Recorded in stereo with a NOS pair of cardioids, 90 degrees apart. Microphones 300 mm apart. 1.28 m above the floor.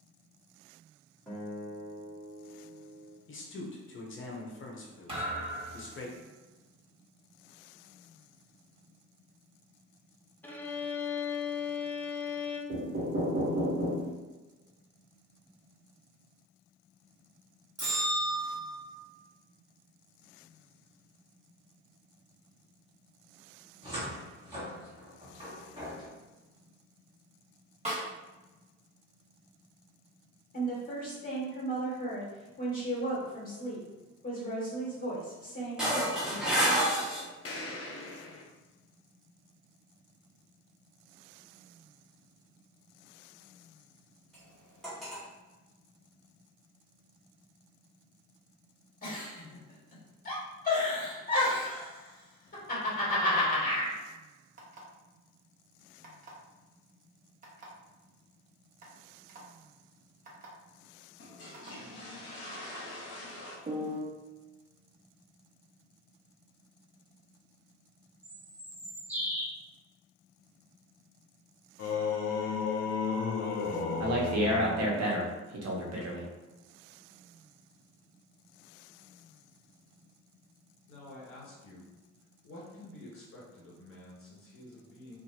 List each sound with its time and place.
1.3 s a guitar: straight ahead, 1.7 m
3.3 s a man speaking: 40° left, 0.8 m
5.1 s a thud: 20° right, 2.0 m
10.4 s a violin: 5° left, 0.6 m
12.7 s knocking: 25° right, 1.4 m
17.8 s a bell: 15° right, 1.5 m
23.8 s a cupboard door: 15° right, 1.6 m
27.9 s a snare drum: 20° right, 1.8 m
30.5 s a woman speaking: 25° left, 1.7 m
35.8 s dishes clattering: straight ahead, 1.2 m
37.5 s an explosion: 50° left, 0.8 m
44.3 s cutlery clinking: straight ahead, 2.0 m
49.0 s a giggle: 30° left, 1.7 m
54.6 s an alarm clock: 25° right, 1.1 m
61.2 s a toilet flushing: 45° left, 1.3 m
63.7 s a piano: 25° right, 0.7 m
68.2 s a bird: 5° right, 1.0 m
71.8 s singing: 60° left, 0.5 m
74.0 s a man speaking: 60° right, 1.0 m
80.9 s a man speaking: 50° left, 1.7 m